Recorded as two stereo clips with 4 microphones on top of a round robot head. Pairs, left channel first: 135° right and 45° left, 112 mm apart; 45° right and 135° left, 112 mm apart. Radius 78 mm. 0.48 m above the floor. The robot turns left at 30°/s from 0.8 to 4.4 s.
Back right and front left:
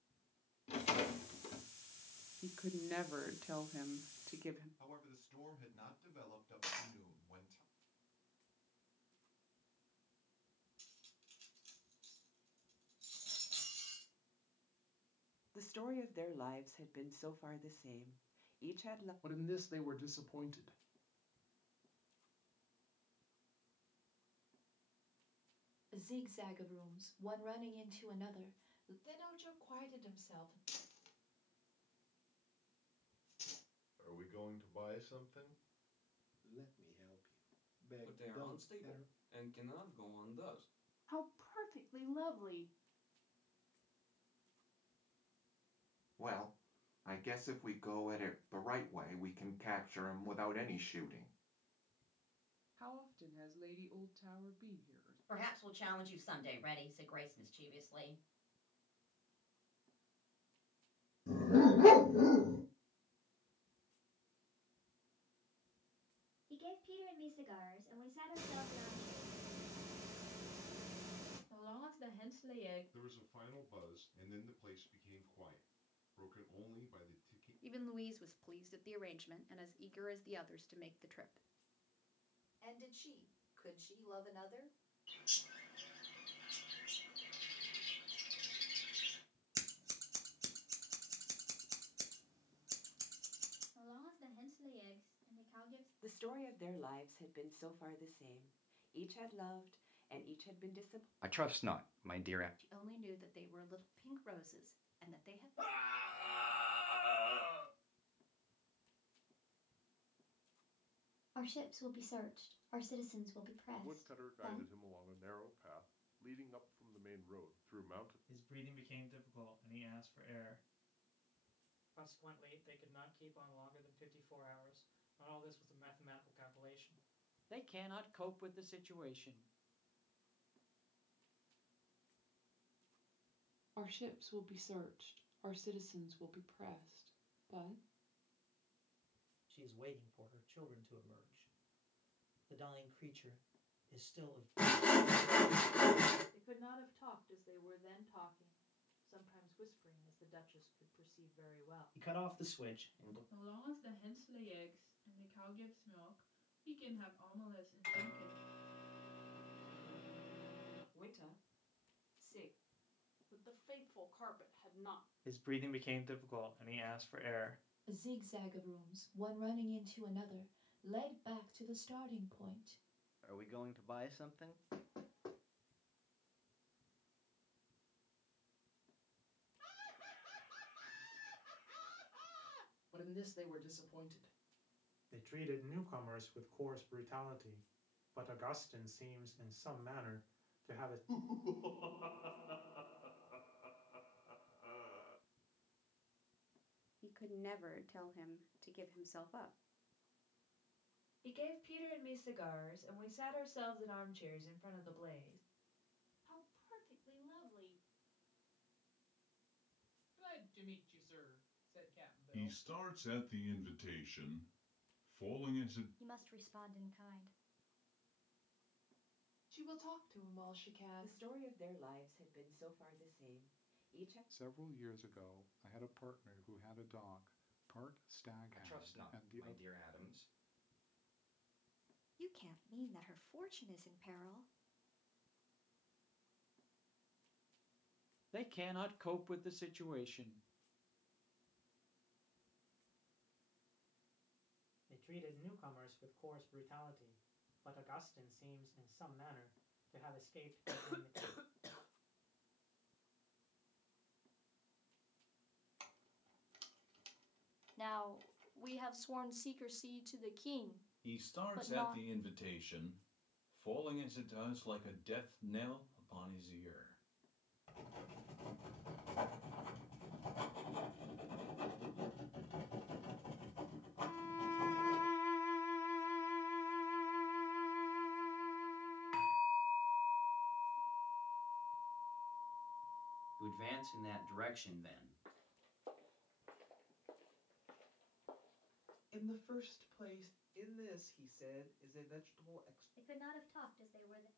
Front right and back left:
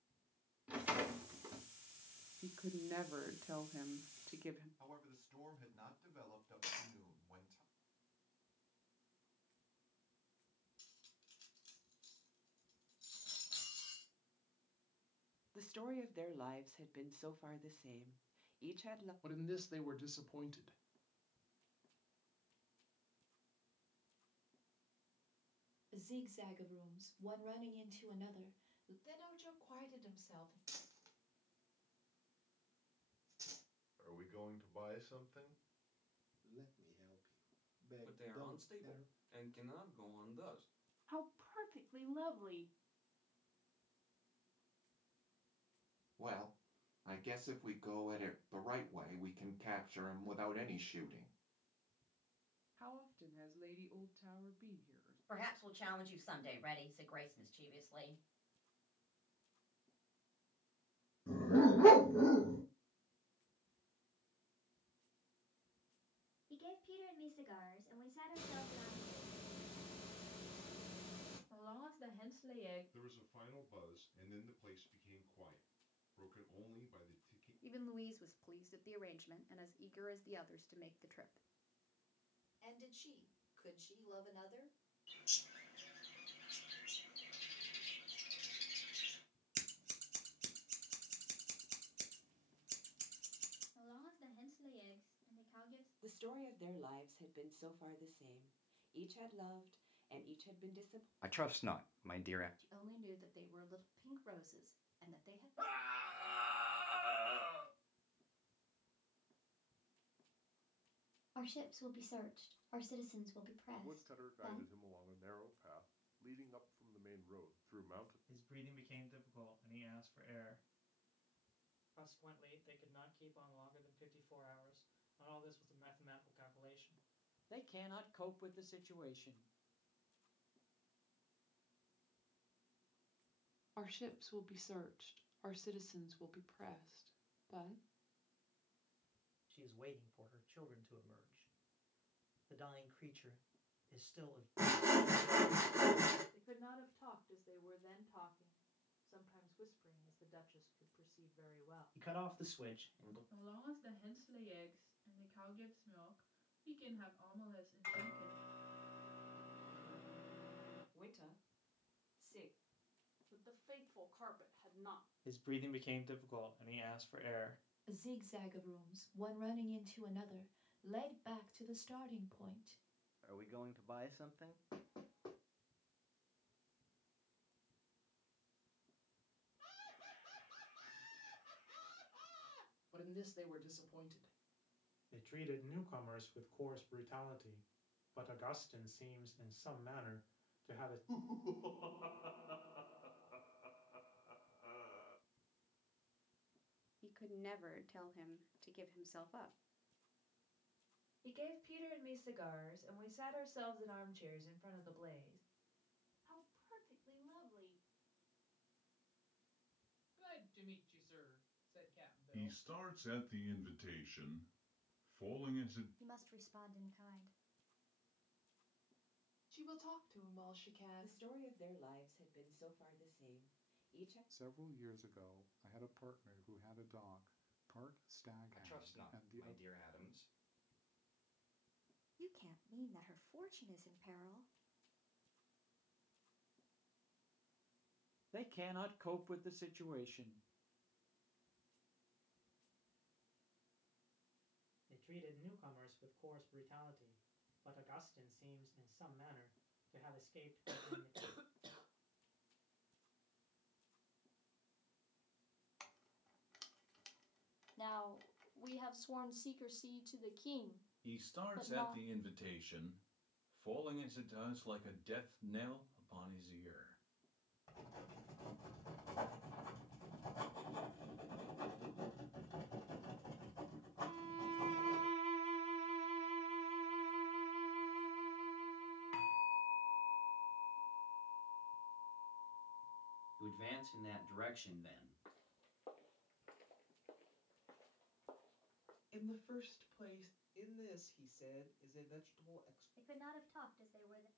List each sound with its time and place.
0.7 s a rattle: 150° right, 0.9 m; by 1.7 s 175° right, 0.9 m
2.4 s a woman speaking: 145° left, 0.8 m; by 4.7 s 85° left, 0.8 m
4.8 s a man speaking: 145° right, 3 m
6.6 s a dropped coin: 50° right, 0.9 m
10.8 s cutlery clinking: 10° left, 2.0 m
15.6 s a woman speaking: 160° right, 0.7 m
19.2 s a man speaking: 125° right, 1.1 m
25.9 s a woman speaking: 125° left, 1.5 m
29.0 s a woman speaking: 95° right, 2.5 m
30.7 s crumpling: 160° right, 0.9 m
34.0 s a man speaking: 135° right, 2.5 m
36.4 s a man speaking: 170° left, 1.4 m
38.0 s a man speaking: 140° right, 2 m
41.1 s a woman speaking: 165° right, 1.1 m
46.2 s a man speaking: 160° left, 1.0 m
52.8 s a woman speaking: 80° left, 0.8 m
55.3 s a woman speaking: 120° right, 3 m
61.3 s a dog barking: 120° right, 2 m
66.5 s a woman speaking: 10° left, 2 m
68.3 s a hiss: 10° right, 1.7 m
71.5 s a woman speaking: 125° right, 2 m
72.9 s a man speaking: 85° right, 3 m
77.6 s a woman speaking: 55° right, 0.7 m
82.6 s a woman speaking: 65° right, 1.9 m
85.1 s a bird: 85° right, 2 m
89.5 s scissors: 110° left, 0.7 m
93.8 s a woman speaking: 5° right, 1.7 m
96.0 s a woman speaking: 150° left, 1.1 m
101.2 s a man speaking: 10° right, 0.7 m
102.6 s a woman speaking: 150° left, 1.2 m
105.6 s a scream: 150° right, 3 m
111.3 s a woman speaking: 95° right, 2.5 m
113.8 s a man speaking: 105° left, 0.9 m
118.3 s a man speaking: 150° right, 3 m
122.0 s a man speaking: 90° right, 2 m
127.5 s a man speaking: 30° right, 0.9 m
133.8 s a woman speaking: 40° left, 1.1 m
139.5 s a man speaking: 60° left, 1.3 m
144.6 s sawing: 160° left, 1.1 m
146.3 s a woman speaking: 100° right, 1.3 m
151.9 s a man speaking: 150° right, 2.5 m
153.3 s a woman speaking: 150° right, 3 m
157.8 s a microwave: 115° right, 1.8 m
160.9 s a woman speaking: 140° right, 3 m
163.3 s a woman speaking: 175° right, 1.5 m
165.2 s a man speaking: 60° right, 0.9 m
167.9 s a woman speaking: 55° left, 1.4 m
173.2 s a man speaking: 165° left, 0.7 m
174.7 s knocking: 90° right, 1.8 m
179.6 s laughter: 75° right, 2.5 m
182.9 s a man speaking: 95° right, 3 m
185.1 s a man speaking: 15° right, 1.7 m
191.1 s laughter: 95° right, 1.7 m
197.0 s a woman speaking: 110° right, 0.7 m
201.2 s a woman speaking: 165° right, 2 m
206.2 s a woman speaking: 160° right, 2 m
210.2 s a woman speaking: 95° right, 3 m
212.3 s a man speaking: 150° right, 3 m
216.0 s a woman speaking: 110° left, 1.0 m
219.5 s a woman speaking: 90° right, 3 m
221.0 s a woman speaking: 30° right, 1.5 m
224.3 s a man speaking: 160° left, 0.7 m
228.5 s a man speaking: 5° left, 1.6 m
232.2 s a woman speaking: 140° left, 0.7 m
238.3 s a man speaking: 120° left, 0.7 m
244.9 s a man speaking: 145° left, 1.4 m
250.7 s a cough: 165° left, 1.2 m
255.8 s keys jangling: 45° left, 0.9 m
257.8 s a woman speaking: 50° right, 0.9 m
261.0 s a man speaking: straight behind, 1.8 m
267.7 s writing: 100° right, 3 m
274.1 s a violin: 160° left, 0.7 m
279.1 s a bell: 50° right, 1.0 m
283.4 s a man speaking: 45° right, 2 m
285.2 s footsteps: 10° left, 1.3 m; by 289.0 s 130° right, 1.6 m
289.1 s a woman speaking: 85° right, 3 m
290.6 s a woman speaking: 30° right, 1.9 m
293.0 s a woman speaking: 150° right, 2.5 m